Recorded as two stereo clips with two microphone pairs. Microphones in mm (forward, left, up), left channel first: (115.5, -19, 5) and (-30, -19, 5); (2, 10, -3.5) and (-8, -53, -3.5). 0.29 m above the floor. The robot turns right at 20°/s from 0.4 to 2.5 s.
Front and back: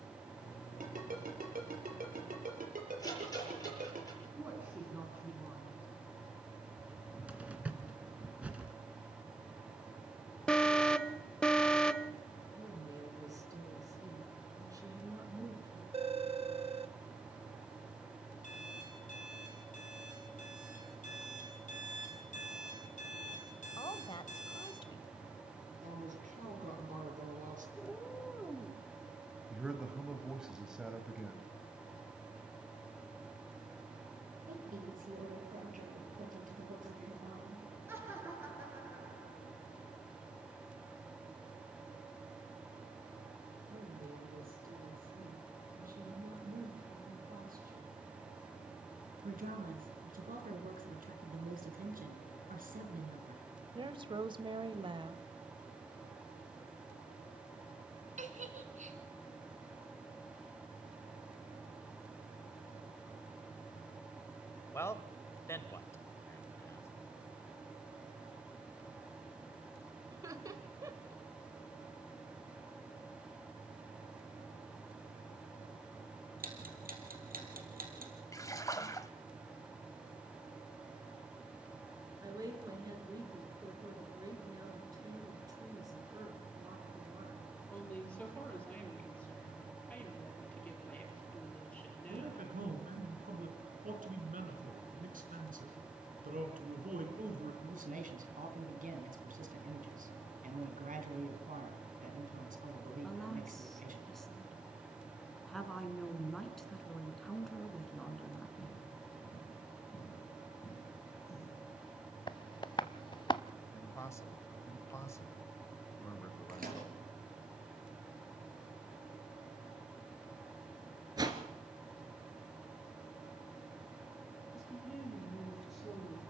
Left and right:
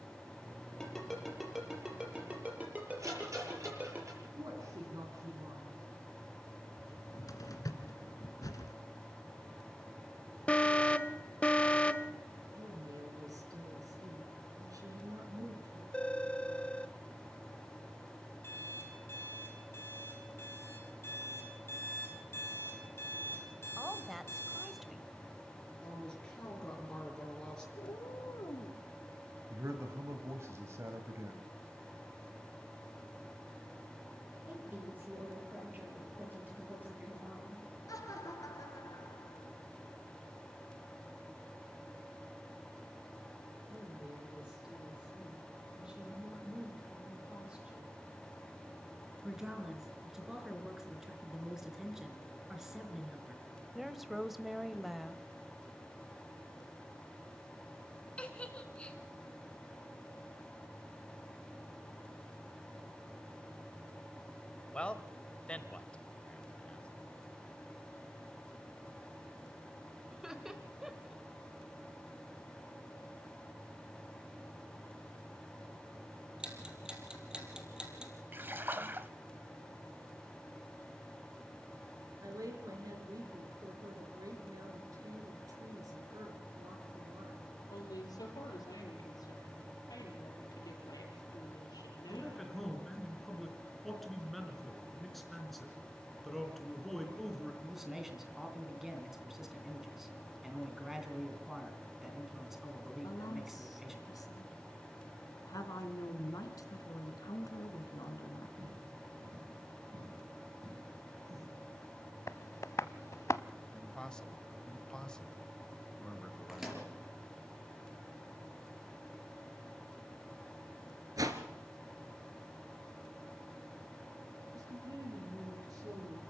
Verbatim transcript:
He heard the hum of voices and sat up again. I think you can see a little furniture put into the books of your mind. For dramas, which of all their works have attracted the most attention, are seven in number. There's Rosemary laugh. Well, then what? I laid my head weakly before the great narrow table of trees and earth blocked the water. Only so far as I am concerned, I am ready to give my explanation now. Life at home and in public ought to be manifold and expansive, but ought to avoid over... Hallucinations often begin as persistent images, and only gradually acquire that influence over belief that makes the patient. Have I no night that will encounter with yonder nightmare? Impossible. Impossible, murmured Valesco. His companion moved slowly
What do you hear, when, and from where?
0.8 s a ringtone: 160° left, 5 m; by 4.0 s 165° right, 5 m
3.0 s a rattle: 65° right, 8 m
4.3 s a woman speaking: 105° right, 3.5 m
6.8 s a cupboard door: 100° left, 1.8 m
10.5 s an alarm: 60° left, 0.6 m
12.6 s a woman speaking: 115° right, 3.5 m
15.9 s a phone ringing: 145° left, 0.6 m
18.4 s an alarm clock: 30° left, 4 m
23.8 s a woman speaking: 15° right, 1.2 m
25.8 s a woman speaking: 160° left, 5.5 m
27.8 s a cat meowing: 100° left, 6 m
29.5 s a man speaking: 95° right, 1.7 m
34.5 s a woman speaking: 160° right, 7 m
37.9 s laughter: 105° left, 4.5 m
43.7 s a woman speaking: 175° right, 7.5 m
49.2 s a woman speaking: straight behind, 3.5 m
53.8 s a woman speaking: 175° left, 1.1 m
58.2 s a giggle: 155° left, 1.7 m
64.7 s a man speaking: 35° left, 0.9 m
70.1 s laughter: 165° right, 1.1 m
76.4 s ticking: 175° right, 3.5 m
78.3 s a splash: 55° right, 1.0 m
82.2 s a woman speaking: 115° right, 4.5 m
87.7 s a woman speaking: 80° left, 5.5 m
92.1 s a man speaking: 170° left, 3.5 m
97.6 s a man speaking: straight behind, 3 m
103.0 s a woman speaking: 85° left, 3 m
108.6 s footsteps: 85° right, 5 m; by 111.5 s 70° right, 7.5 m
112.3 s tapping: 50° left, 0.6 m
113.7 s a man speaking: 25° left, 1.2 m
116.5 s a microwave: straight behind, 4.5 m
121.2 s a whoosh: 115° right, 1.8 m
124.5 s a woman speaking: 90° right, 7 m